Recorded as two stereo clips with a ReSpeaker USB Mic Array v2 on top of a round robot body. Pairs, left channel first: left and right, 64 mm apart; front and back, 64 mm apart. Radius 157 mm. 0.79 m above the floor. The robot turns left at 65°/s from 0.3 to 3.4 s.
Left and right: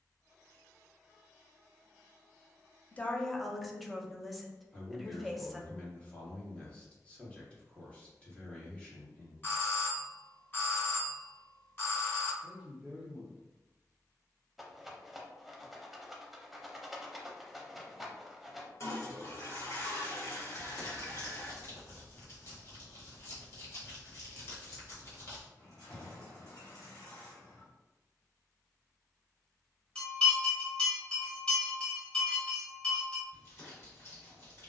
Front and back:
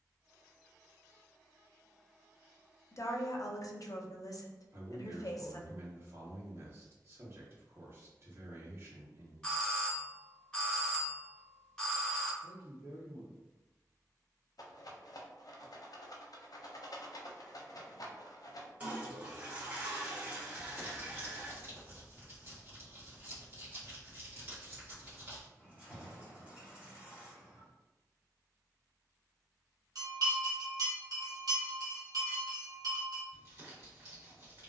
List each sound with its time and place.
2.9 s a woman speaking: 30° left, 0.6 m; by 5.7 s straight ahead, 0.6 m
4.7 s a man speaking: 150° left, 1.3 m
9.4 s a doorbell: 70° left, 1.7 m
12.4 s a man speaking: 155° right, 1.2 m
14.6 s a rattle: 5° right, 0.6 m
18.8 s a toilet flushing: 120° left, 1.1 m
20.6 s crumpling: 130° left, 1.3 m
25.6 s keys jangling: 110° left, 1.2 m
29.9 s a bell: 165° left, 1.3 m
33.3 s crumpling: 135° left, 1.7 m